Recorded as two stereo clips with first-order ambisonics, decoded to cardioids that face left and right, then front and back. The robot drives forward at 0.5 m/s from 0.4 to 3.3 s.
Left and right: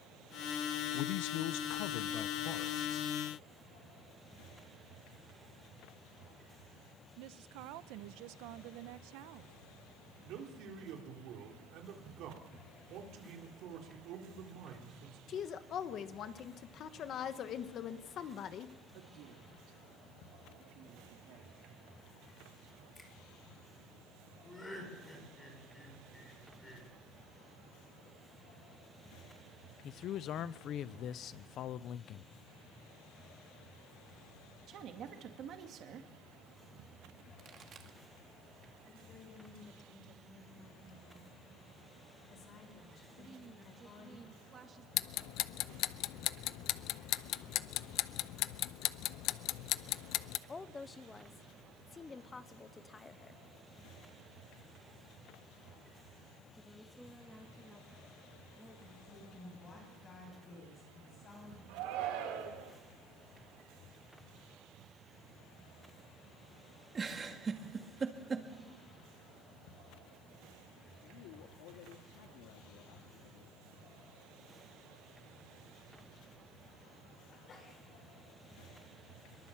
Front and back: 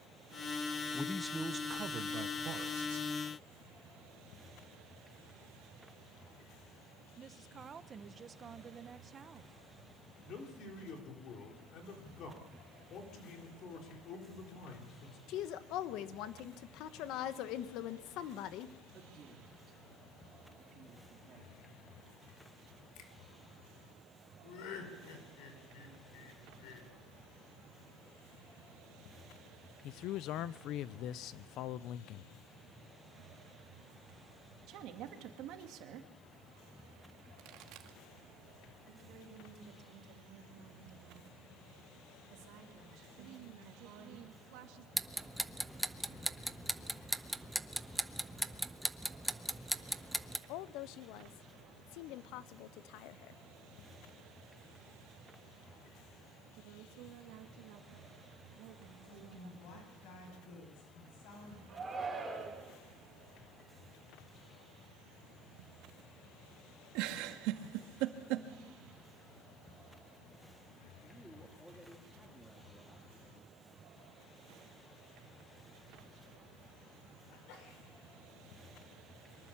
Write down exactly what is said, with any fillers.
Were these hills covered by forests? Missus Carlton has just gone to the next house. No theory of the world and of God ought to be an authority over the mind. She's always wanting to patronize or influence somebody. He threw his arm free of this and followed Lincoln. Channing never took the money, sir. Old though she was, it seemed impossible to tire her.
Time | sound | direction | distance
0.9 | a man speaking | 80° left | 0.7 m
7.2 | a woman speaking | 110° right | 0.8 m
10.2 | a man speaking | 50° right | 4 m
15.3 | a woman speaking | 35° left | 1.2 m
18.9 | a woman speaking | 120° right | 3.5 m
22.9 | a finger snap | 15° left | 2.5 m
24.4 | laughter | 15° left | 6.5 m
29.8 | a man speaking | 40° left | 0.7 m
34.7 | a woman speaking | 140° right | 2 m
37.4 | a pop | 150° right | 2 m
38.9 | a woman speaking | 145° left | 4.5 m
43.2 | a woman speaking | 160° right | 1.6 m
45.0 | ticking | 95° left | 0.6 m
50.5 | a woman speaking | 15° left | 0.8 m
56.6 | a woman speaking | 175° left | 2 m
59.0 | a woman speaking | 25° left | 9.5 m
61.7 | a shout | 100° right | 5.5 m
67.0 | a giggle | 165° right | 1.8 m
71.0 | a woman speaking | 90° left | 2.5 m
77.3 | a sneeze | 30° left | 6.5 m